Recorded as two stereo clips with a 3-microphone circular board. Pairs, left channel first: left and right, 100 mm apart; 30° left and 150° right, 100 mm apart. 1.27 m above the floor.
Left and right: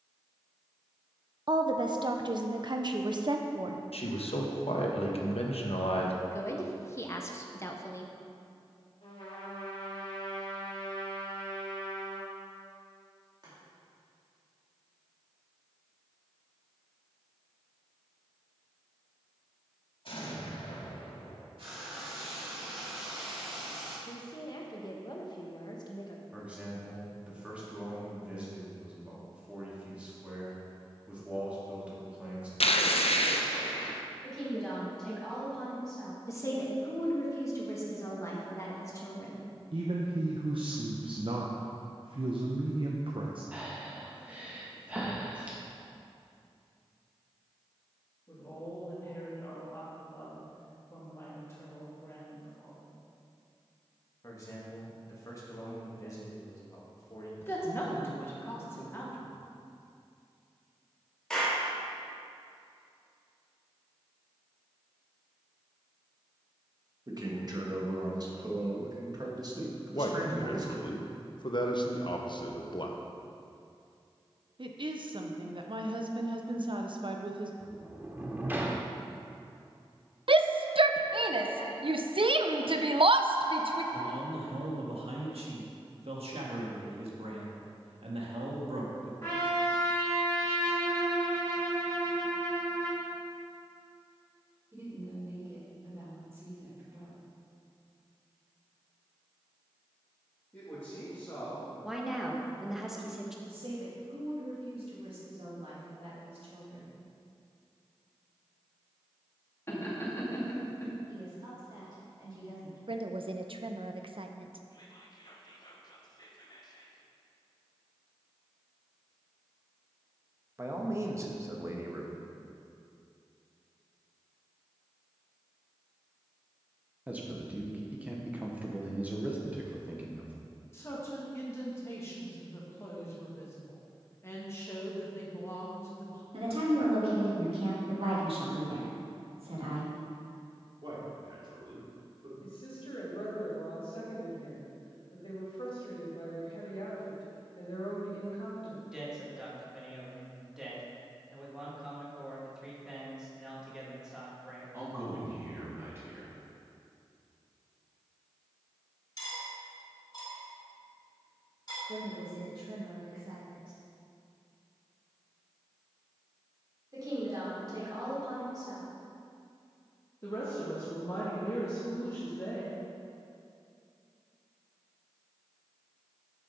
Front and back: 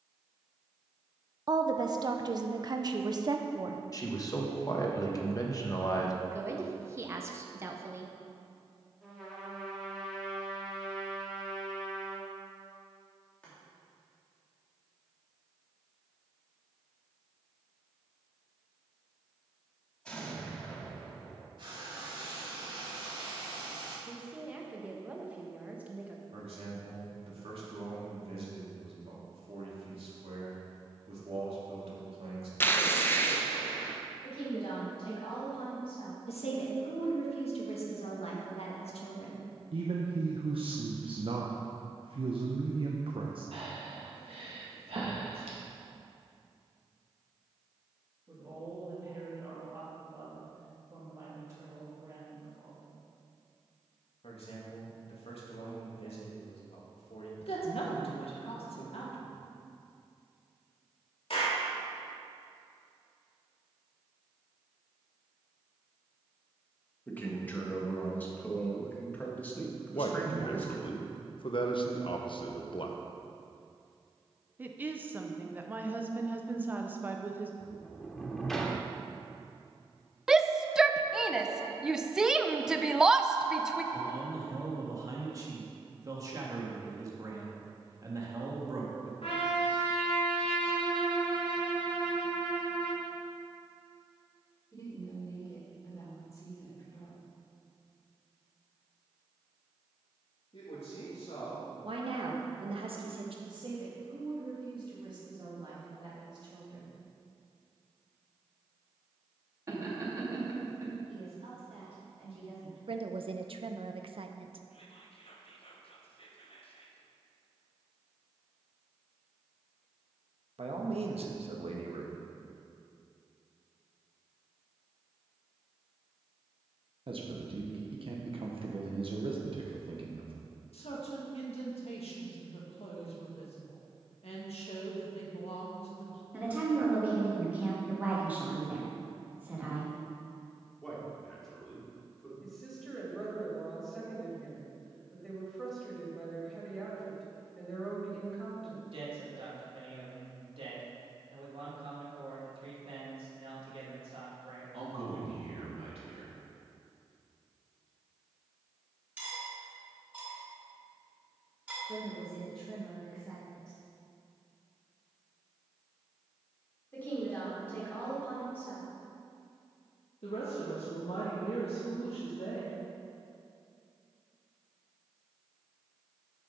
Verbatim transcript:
All the best doctors in the country were sent for. Good? He asked doubtfully. We've seen actor get run a few yards to make a. For example, the first dwelling he visited was about forty feet square, with walls built of planks and shrubs. The king would um take all upon himself to save it. Who would refuse to risk his own life for that of his children? Even he who sleeps not feels a medium press. We all inherit our rotten blood from my maternal grandfather. For example, the first dwelling he visited was about forty. That's nothing to what it costs you afterward. The king turned over on his pillow and tried to sleep. The White, stranger naturally, hesitated. for that is the opposite of black. It is something that my husband has been satisfied with his. Mister Penis, you seem to be lost between. But on the helm of the High Chief fell shatteringly his brand, and the helm broke. He didn't really make it a balanced season after dark. It would seem so. Why now, when the Huskies had. To save it, who would refuse to risk his own life for that of his children? He is upset, and he doesn't. Brenda was in a tremor of excitement. By all means, said Lady Ruth. As for the Duke, he can't be comfortable in his arithmetic at thinking of. Certain indentations in the clothes were visible, and showed that they belonged to the. By the time you are located in your camp, the wagon shall be there, said I. White, naturally. For... My sister and brother-in-law seconded him, but they were frustrated by their heavy outfit and their own incompetence. Debts have dumped many of them, dead, and with one common accord, the three clans knelt together in silent prayer. I'll go in here, my dear. Brenda was in a tremor of excitement. The king would um take all upon himself. The rest of us were mighty near as foolish as they.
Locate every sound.
1.5 s a woman speaking: 115° right, 0.7 m
3.9 s a man speaking: 85° left, 1.1 m
6.2 s a woman speaking: 150° left, 0.9 m
9.0 s a trumpet: 120° left, 2 m
13.4 s chopping: 45° right, 3 m
20.1 s an explosion: 110° left, 1.3 m
21.6 s frying: 110° right, 2.5 m
24.1 s a woman speaking: 135° left, 1.2 m
26.3 s a man speaking: 170° right, 2.5 m
32.6 s tearing paper: 100° left, 0.7 m
34.2 s a woman speaking: 5° left, 3.5 m
36.3 s a woman speaking: 30° left, 1.7 m
39.7 s a man speaking: 120° right, 0.7 m
43.5 s breathing: 165° right, 1.8 m
48.3 s a woman speaking: 155° left, 3 m
54.2 s a man speaking: 35° left, 2 m
57.4 s a woman speaking: 25° left, 1.4 m
61.3 s a clap: 5° left, 2.5 m
67.1 s a man speaking: 45° right, 1.4 m
70.0 s a man speaking: 55° left, 0.8 m
74.6 s a woman speaking: 80° right, 0.8 m
77.6 s a sliding door: 50° right, 0.9 m
80.3 s a shout: 65° right, 0.6 m
83.9 s a man speaking: 95° right, 1.7 m
89.2 s a trumpet: 30° left, 3 m
94.7 s a woman speaking: 30° right, 3.5 m
100.5 s a man speaking: 20° left, 2 m
101.8 s a woman speaking: 175° right, 1.3 m
103.5 s a woman speaking: 110° right, 2.5 m
109.7 s laughter: 155° left, 2 m
111.1 s a woman speaking: 135° right, 2.5 m
112.9 s a woman speaking: 120° right, 0.6 m
114.7 s whispering: 45° left, 1.3 m
120.6 s a man speaking: 150° right, 1.1 m
127.1 s a man speaking: 165° right, 1.1 m
130.7 s a man speaking: 25° left, 1.7 m
136.3 s a woman speaking: 75° right, 2.5 m
140.8 s a man speaking: 55° right, 3 m
142.4 s a woman speaking: 120° left, 2.5 m
148.9 s a man speaking: 175° right, 2.5 m
154.7 s a man speaking: 155° right, 3 m
159.2 s cutlery clinking: 140° left, 2.5 m
161.9 s a woman speaking: 55° right, 1.5 m
166.9 s a woman speaking: 40° right, 3 m
170.2 s a woman speaking: 30° left, 1.6 m